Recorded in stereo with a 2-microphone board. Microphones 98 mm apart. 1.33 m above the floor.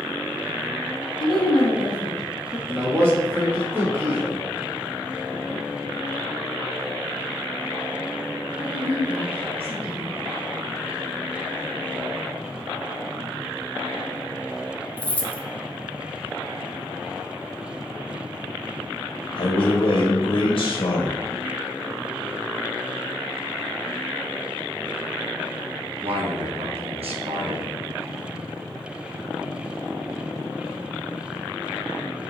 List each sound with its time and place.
1.2 s a woman speaking: 10° left (ahead or behind), 1.1 m
2.7 s a man speaking: 20° right (ahead or behind), 1.9 m
8.6 s a woman speaking: 70° right (ahead or behind), 1.4 m
15.0 s keys jangling: 15° left (ahead or behind), 0.6 m
19.3 s a man speaking: 60° left (ahead or behind), 1.4 m
26.0 s a man speaking: 85° right, 1.1 m